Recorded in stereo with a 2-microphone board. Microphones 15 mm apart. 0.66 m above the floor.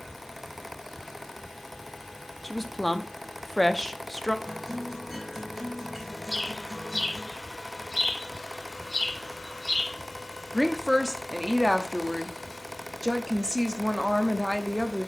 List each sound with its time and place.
2.4 s a woman speaking: 5° left (ahead or behind), 0.8 m
4.5 s a guitar: 25° right (ahead or behind), 5 m
6.3 s a bird: 5° left (ahead or behind), 4 m
10.5 s a woman speaking: 45° right (ahead or behind), 0.9 m